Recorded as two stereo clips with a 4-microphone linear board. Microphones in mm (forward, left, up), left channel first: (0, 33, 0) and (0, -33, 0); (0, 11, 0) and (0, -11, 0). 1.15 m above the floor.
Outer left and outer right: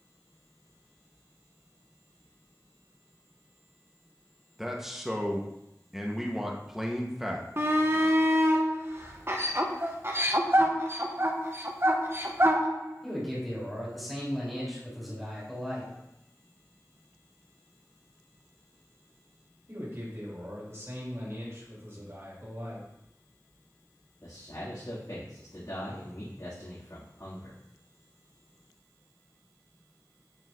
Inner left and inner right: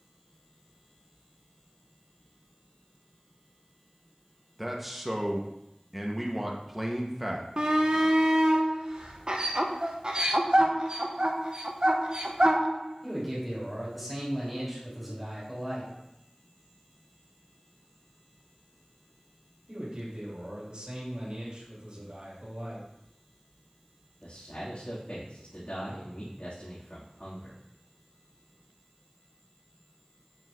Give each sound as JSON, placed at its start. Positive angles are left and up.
{"t": 4.6, "sound": "a man speaking", "side_deg": -5, "distance_m": 0.9}
{"t": 7.6, "sound": "a shout", "side_deg": -40, "distance_m": 0.7}
{"t": 13.0, "sound": "a man speaking", "side_deg": 0, "distance_m": 3.0}
{"t": 19.7, "sound": "a man speaking", "side_deg": -50, "distance_m": 2.5}
{"t": 24.2, "sound": "a man speaking", "side_deg": 65, "distance_m": 2.0}